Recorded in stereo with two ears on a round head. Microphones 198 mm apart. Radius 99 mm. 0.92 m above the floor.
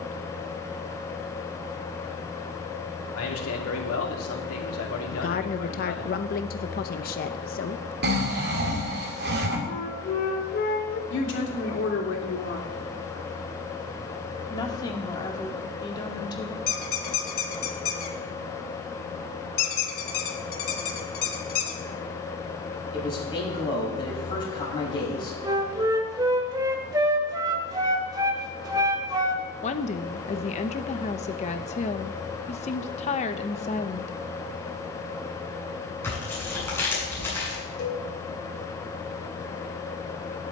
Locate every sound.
3.1 s a man speaking: 70° left (ahead or behind), 3 m
5.1 s a woman speaking: 40° left (ahead or behind), 0.6 m
8.0 s snoring: 50° right (ahead or behind), 2.5 m
9.7 s a flute: 40° left (ahead or behind), 2.5 m
11.1 s a woman speaking: 55° left (ahead or behind), 3 m
14.5 s a woman speaking: 20° left (ahead or behind), 1.9 m
16.7 s a squeak: 45° left (ahead or behind), 1.5 m
22.9 s a man speaking: 25° left (ahead or behind), 6 m
25.4 s a flute: 20° right (ahead or behind), 1.3 m
29.6 s a woman speaking: 30° left (ahead or behind), 0.9 m
36.0 s tearing paper: 10° left (ahead or behind), 7 m
37.8 s a cowbell: 45° left (ahead or behind), 3 m